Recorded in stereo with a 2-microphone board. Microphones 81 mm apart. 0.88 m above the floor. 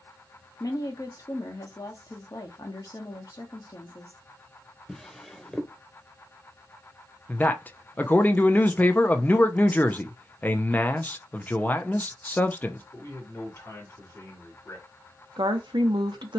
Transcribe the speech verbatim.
Many a good swimmer has lost his life under similar circumstances. That, according to a newspaper of Newark, New Jersey, a mass of gelatinous substance. But we had no time for vain regret. Garth removed the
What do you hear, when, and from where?
0.6 s a woman speaking: 50° left (ahead or behind), 1.1 m
4.9 s a drawer: 5° left (ahead or behind), 0.6 m
7.3 s a man speaking: 20° left (ahead or behind), 0.6 m
12.9 s a man speaking: 30° left (ahead or behind), 1.6 m
15.4 s a woman speaking: 70° right (ahead or behind), 0.9 m